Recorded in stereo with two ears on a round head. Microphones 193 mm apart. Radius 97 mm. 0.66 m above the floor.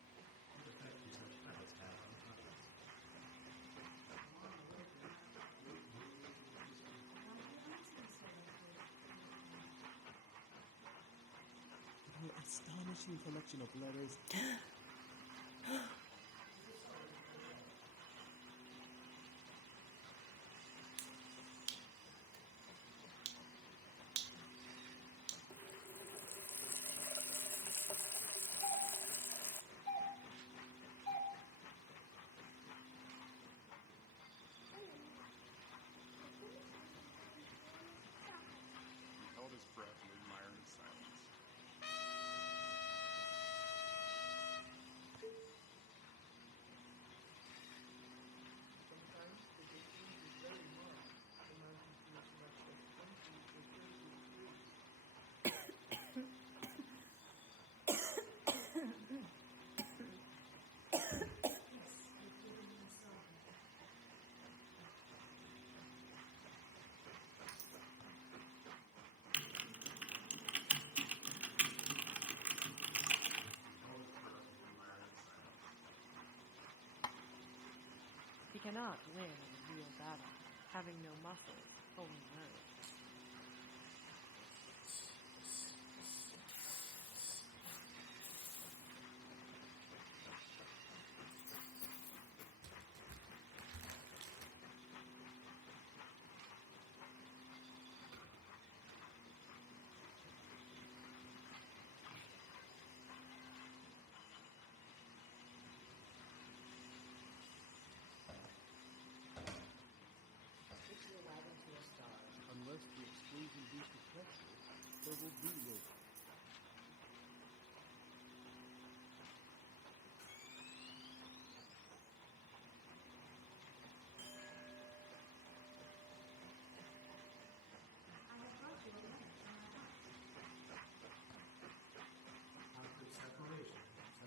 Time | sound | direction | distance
0.6 | a man speaking | 70° left (ahead or behind) | 7 m
4.2 | a man speaking | 80° right | 6 m
5.6 | a man speaking | 80° left | 4.5 m
7.2 | a woman speaking | 80° right | 3.5 m
12.1 | a woman speaking | 30° left (ahead or behind) | 0.6 m
14.3 | a gasp | 30° left (ahead or behind) | 1.2 m
16.5 | a man speaking | 60° right (ahead or behind) | 6.5 m
21.0 | a finger snap | 50° right (ahead or behind) | 1.2 m
25.5 | a running tap | 10° left (ahead or behind) | 0.7 m
28.6 | a doorbell | 40° left (ahead or behind) | 5 m
34.7 | a child speaking | 10° left (ahead or behind) | 1.8 m
39.2 | a man speaking | centre (ahead or behind) | 1.1 m
41.8 | a trumpet | 50° left (ahead or behind) | 1.3 m
45.2 | a cowbell | 10° left (ahead or behind) | 2.5 m
48.9 | a woman speaking | 50° right (ahead or behind) | 2.5 m
55.4 | a cough | 10° right (ahead or behind) | 0.8 m
61.7 | a woman speaking | 75° left (ahead or behind) | 7.5 m
67.5 | a dropped coin | 50° right (ahead or behind) | 3.5 m
69.3 | typing on a keyboard | 5° right (ahead or behind) | 1.0 m
73.7 | a man speaking | 80° left | 6.5 m
77.0 | tapping | 20° left (ahead or behind) | 0.6 m
78.5 | a woman speaking | 5° left (ahead or behind) | 0.6 m
82.8 | crushing | 45° right (ahead or behind) | 8 m
84.5 | a hiss | 25° left (ahead or behind) | 2.5 m
86.5 | tearing paper | 25° left (ahead or behind) | 4 m
91.3 | keys jangling | 70° left (ahead or behind) | 6.5 m
92.6 | a crack | 80° right | 3.5 m
98.1 | a squeak | 85° right | 9 m
102.1 | writing | 5° right (ahead or behind) | 6 m
108.3 | a cupboard door | centre (ahead or behind) | 4.5 m
110.9 | a man speaking | 20° right (ahead or behind) | 2 m
112.5 | a man speaking | 20° right (ahead or behind) | 0.6 m
114.8 | keys jangling | 35° right (ahead or behind) | 5 m
120.2 | a camera shutter | 65° left (ahead or behind) | 8.5 m
124.2 | a clink | 10° right (ahead or behind) | 6 m
128.3 | a woman speaking | 65° right (ahead or behind) | 5.5 m
132.7 | a man speaking | 80° left | 5 m